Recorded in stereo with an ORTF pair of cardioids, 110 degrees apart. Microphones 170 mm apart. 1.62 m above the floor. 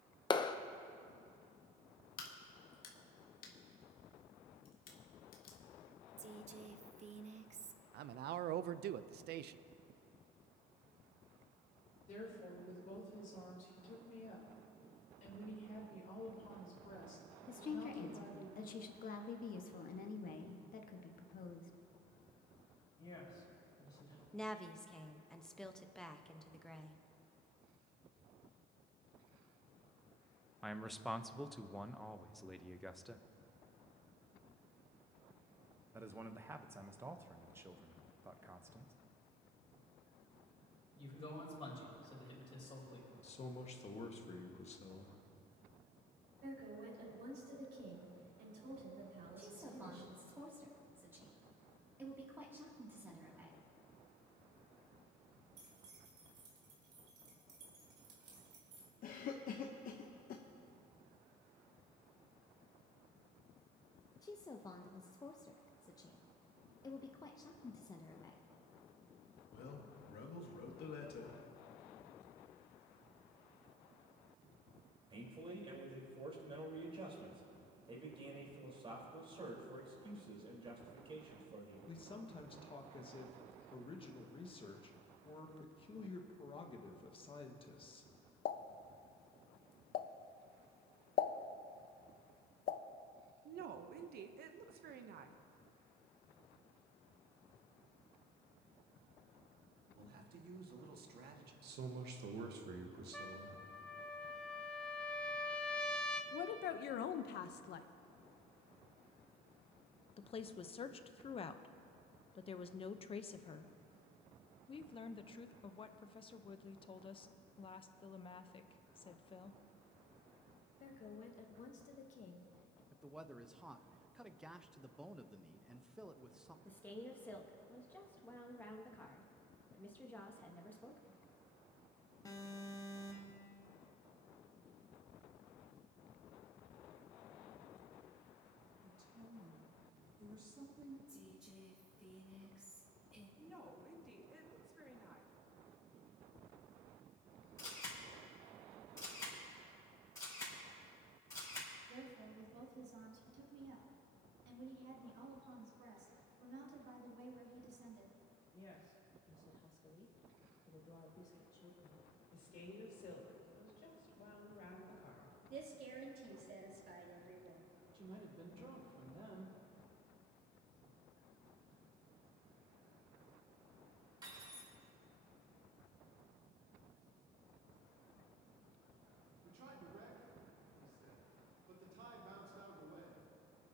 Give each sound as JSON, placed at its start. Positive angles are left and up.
{"t": 0.3, "sound": "a clap", "azimuth_deg": 25, "distance_m": 0.6}
{"t": 2.2, "sound": "a crack", "azimuth_deg": 55, "distance_m": 1.7}
{"t": 6.2, "sound": "a woman speaking", "azimuth_deg": -40, "distance_m": 0.9}
{"t": 7.9, "sound": "a man speaking", "azimuth_deg": -65, "distance_m": 0.5}
{"t": 12.1, "sound": "a woman speaking", "azimuth_deg": 45, "distance_m": 3.5}
{"t": 17.5, "sound": "a woman speaking", "azimuth_deg": 50, "distance_m": 1.4}
{"t": 23.0, "sound": "a woman speaking", "azimuth_deg": 30, "distance_m": 5.0}
{"t": 24.3, "sound": "a woman speaking", "azimuth_deg": 5, "distance_m": 0.9}
{"t": 30.6, "sound": "a man speaking", "azimuth_deg": 0, "distance_m": 0.7}
{"t": 35.9, "sound": "a man speaking", "azimuth_deg": -15, "distance_m": 0.9}
{"t": 41.0, "sound": "a man speaking", "azimuth_deg": 30, "distance_m": 5.0}
{"t": 43.2, "sound": "a man speaking", "azimuth_deg": 35, "distance_m": 1.5}
{"t": 46.4, "sound": "a woman speaking", "azimuth_deg": -65, "distance_m": 5.0}
{"t": 49.4, "sound": "a woman speaking", "azimuth_deg": -10, "distance_m": 2.5}
{"t": 55.6, "sound": "keys jangling", "azimuth_deg": -70, "distance_m": 2.5}
{"t": 59.0, "sound": "a cough", "azimuth_deg": 50, "distance_m": 0.9}
{"t": 64.2, "sound": "a woman speaking", "azimuth_deg": 20, "distance_m": 0.6}
{"t": 69.5, "sound": "a man speaking", "azimuth_deg": 65, "distance_m": 2.0}
{"t": 75.1, "sound": "a man speaking", "azimuth_deg": -30, "distance_m": 4.0}
{"t": 81.9, "sound": "a man speaking", "azimuth_deg": 30, "distance_m": 1.4}
{"t": 88.5, "sound": "a pop", "azimuth_deg": 55, "distance_m": 0.6}
{"t": 93.5, "sound": "a woman speaking", "azimuth_deg": -60, "distance_m": 0.8}
{"t": 100.0, "sound": "a man speaking", "azimuth_deg": -60, "distance_m": 1.7}
{"t": 101.6, "sound": "a man speaking", "azimuth_deg": -65, "distance_m": 1.3}
{"t": 103.1, "sound": "a trumpet", "azimuth_deg": 5, "distance_m": 0.9}
{"t": 106.3, "sound": "a woman speaking", "azimuth_deg": 70, "distance_m": 0.8}
{"t": 110.2, "sound": "a woman speaking", "azimuth_deg": 30, "distance_m": 0.7}
{"t": 114.7, "sound": "a woman speaking", "azimuth_deg": 30, "distance_m": 0.7}
{"t": 120.8, "sound": "a woman speaking", "azimuth_deg": 45, "distance_m": 1.1}
{"t": 122.9, "sound": "a man speaking", "azimuth_deg": -5, "distance_m": 0.7}
{"t": 126.7, "sound": "a woman speaking", "azimuth_deg": 10, "distance_m": 1.8}
{"t": 132.2, "sound": "an alarm", "azimuth_deg": 20, "distance_m": 1.3}
{"t": 138.8, "sound": "a woman speaking", "azimuth_deg": -25, "distance_m": 3.0}
{"t": 141.1, "sound": "a woman speaking", "azimuth_deg": -5, "distance_m": 3.5}
{"t": 143.4, "sound": "a woman speaking", "azimuth_deg": 0, "distance_m": 2.5}
{"t": 147.6, "sound": "a camera shutter", "azimuth_deg": 20, "distance_m": 4.5}
{"t": 151.9, "sound": "a woman speaking", "azimuth_deg": -70, "distance_m": 2.5}
{"t": 158.5, "sound": "a woman speaking", "azimuth_deg": 20, "distance_m": 4.5}
{"t": 162.3, "sound": "a woman speaking", "azimuth_deg": 60, "distance_m": 4.0}
{"t": 165.5, "sound": "a woman speaking", "azimuth_deg": -55, "distance_m": 3.0}
{"t": 167.9, "sound": "a woman speaking", "azimuth_deg": -30, "distance_m": 4.0}
{"t": 174.2, "sound": "cutlery clinking", "azimuth_deg": -25, "distance_m": 4.0}
{"t": 179.4, "sound": "a man speaking", "azimuth_deg": -60, "distance_m": 2.5}